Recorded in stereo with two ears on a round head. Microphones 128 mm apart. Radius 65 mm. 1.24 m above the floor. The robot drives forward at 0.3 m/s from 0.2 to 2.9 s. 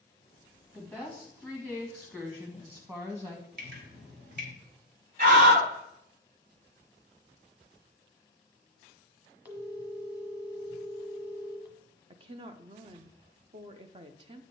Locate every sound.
0.7 s a woman speaking: 15° right (ahead or behind), 2 m; by 3.5 s 20° right (ahead or behind), 1.4 m
3.6 s dripping: 70° right (ahead or behind), 1.8 m
5.2 s a scream: 60° right (ahead or behind), 1.3 m
9.4 s a phone ringing: 10° right (ahead or behind), 1.1 m
12.1 s a woman speaking: 35° right (ahead or behind), 0.6 m